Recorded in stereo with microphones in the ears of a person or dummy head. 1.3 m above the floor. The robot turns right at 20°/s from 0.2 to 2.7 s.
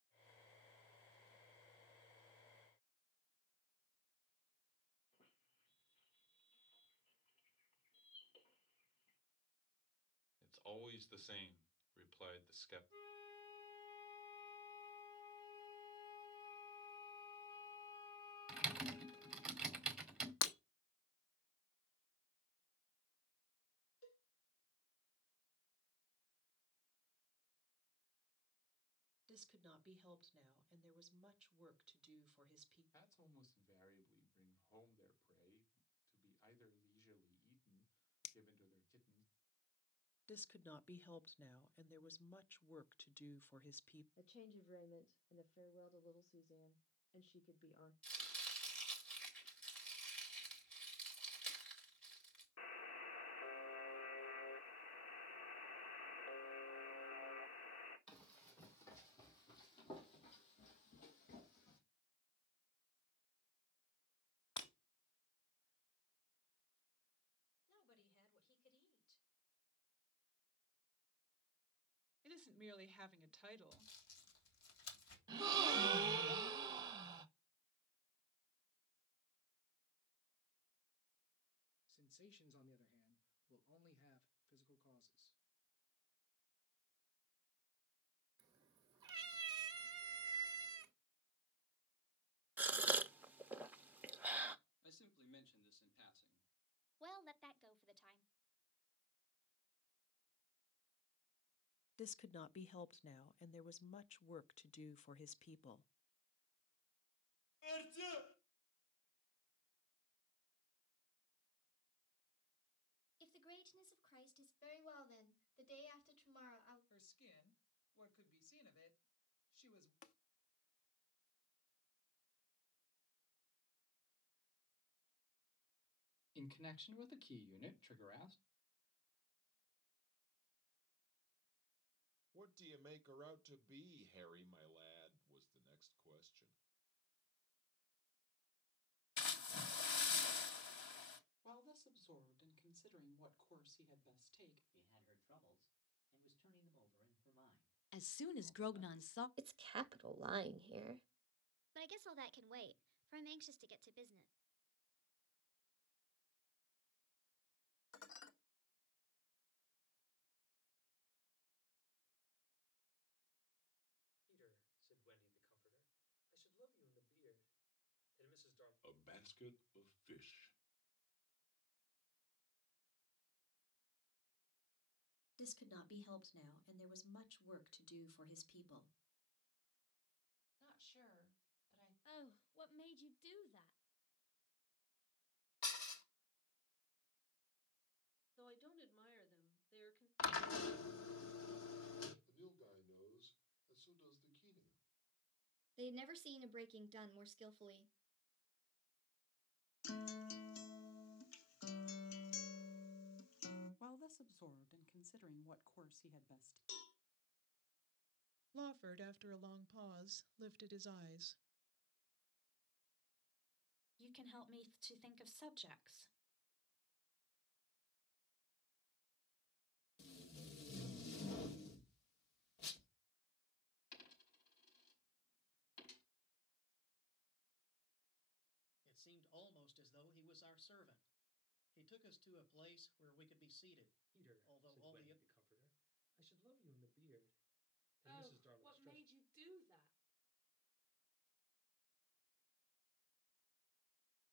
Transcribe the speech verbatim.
It's always the same, replied the skeptic. This could not be helped now, and there was much work to do for his people. Cats almost invariably bring home their prey to be either leisurely eaten or given to their kittens. This could not be helped now, and there was much work to do for his people. A change of raiment and a farewell to little Suzanne, and she could be on. Nobody had what he could eat. It isn't merely having a title. Sensations, on the other hand, will only have physical causes. I simply mentioned this in passing. Well, let that go for the time. This could not be helped now, and there was much work to do for his people. If the greatness of Christ is very well, then, the day after tomorrow I'll... Her skin, what could be seen of it, she was... In connection with the key unit, Trigger asked. What do you make her out to be, Harry, my lad, was the next question. While thus absorbed in considering what course he had best take, he had her troubles and was turning them over in her mind. As soon as Grognon saw... It's capital lying here. But I guess all that can wait, for I'm anxious to get to business. Peter, said Wendy the Comforter, I should love you in the beard. And Missus Darm... A basket of fish. This could not be helped now, and there was much work to do for his people. Not sure, but I... Oh, what made you do that? Though I don't admire them, they are... Con the Nilgai knows, and so does the Keening. They had never seen a breaking done more skillfully. While thus absorbed in considering what course he had best... Lawford, after a long pause, lifted his eyes. You can help me to think of subjects. It seemed almost as though he was our servant. He took us to a place where we could be seated. Peter, although said all Wendy the... the Comforter, I should love you in the beard. And oh, Missus Darwin what stretched... made you do that?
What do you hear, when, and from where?
5.1 s a squeak: 35° left (ahead or behind), 4 m
10.4 s a man speaking: 10° left (ahead or behind), 2.5 m
12.9 s a flute: 25° left (ahead or behind), 3.5 m
18.5 s typing on a keyboard: 5° right (ahead or behind), 2 m
20.4 s breaking glass: 60° left (ahead or behind), 1.0 m
24.0 s a cowbell: 80° left, 1.7 m
29.3 s a woman speaking: centre (ahead or behind), 3 m
32.9 s a man speaking: 20° left (ahead or behind), 2 m
38.2 s a finger snap: 65° left (ahead or behind), 0.7 m
40.3 s a woman speaking: 15° left (ahead or behind), 0.6 m
44.2 s a woman speaking: 40° left (ahead or behind), 1.2 m
48.0 s chopping: 10° left (ahead or behind), 4 m
52.6 s a buzzer: 80° left, 1.7 m
58.1 s running footsteps: 5° left (ahead or behind), 3.5 m; by 61.8 s 55° left (ahead or behind), 3.5 m
64.6 s breaking glass: 30° left (ahead or behind), 1.4 m
67.7 s a woman speaking: 55° left (ahead or behind), 5 m
72.2 s a woman speaking: 5° right (ahead or behind), 1.1 m
73.7 s sawing: 85° left, 3.5 m
75.3 s a gasp: 25° right (ahead or behind), 0.9 m
81.9 s a man speaking: 65° left (ahead or behind), 1.8 m
88.4 s a cat meowing: 25° right (ahead or behind), 0.6 m
92.6 s a gasp: 10° right (ahead or behind), 0.6 m
94.8 s a man speaking: 75° left (ahead or behind), 2 m
97.0 s a woman speaking: 5° left (ahead or behind), 0.8 m
102.0 s a woman speaking: 35° left (ahead or behind), 0.5 m
107.6 s a scream: 75° left (ahead or behind), 3.5 m
113.2 s a woman speaking: 25° left (ahead or behind), 2 m
114.6 s a woman speaking: 45° left (ahead or behind), 5.5 m
116.9 s a woman speaking: 85° left, 3 m
120.0 s tapping: 40° left (ahead or behind), 0.7 m
126.3 s a man speaking: 30° left (ahead or behind), 2 m
132.3 s a man speaking: 20° right (ahead or behind), 0.9 m
139.2 s a splash: 60° left (ahead or behind), 1.9 m
141.4 s a woman speaking: 35° left (ahead or behind), 5 m
144.7 s a man speaking: 40° left (ahead or behind), 4 m
147.9 s a woman speaking: 70° left (ahead or behind), 0.7 m
149.4 s a woman speaking: 35° right (ahead or behind), 0.6 m
151.8 s a woman speaking: 55° right (ahead or behind), 0.5 m
157.9 s dishes clattering: 65° left (ahead or behind), 1.2 m
164.3 s a man speaking: 75° left (ahead or behind), 4.5 m
168.8 s a man speaking: 40° left (ahead or behind), 2.5 m
175.4 s a woman speaking: 80° left, 1.9 m
180.6 s a woman speaking: 55° left (ahead or behind), 5.5 m
182.1 s a woman speaking: 35° left (ahead or behind), 0.5 m
185.6 s dishes clattering: 65° left (ahead or behind), 2.5 m
188.4 s a woman speaking: 10° left (ahead or behind), 1.9 m
190.2 s a drill: 75° left (ahead or behind), 1.7 m
192.2 s a man speaking: 40° left (ahead or behind), 5.5 m
195.8 s a woman speaking: 30° right (ahead or behind), 1.5 m
199.8 s a guitar: 85° left, 1.4 m
203.8 s a woman speaking: 45° left (ahead or behind), 0.8 m
206.7 s a cowbell: 80° left, 2.5 m
208.5 s a woman speaking: 55° right (ahead or behind), 0.6 m
214.0 s a woman speaking: centre (ahead or behind), 1.3 m
220.0 s tape being pulled: 65° left (ahead or behind), 2 m
223.9 s a dropped coin: 55° left (ahead or behind), 5 m
228.8 s a man speaking: 35° left (ahead or behind), 1.5 m
234.1 s a man speaking: 10° right (ahead or behind), 3 m
238.1 s a woman speaking: 10° right (ahead or behind), 4 m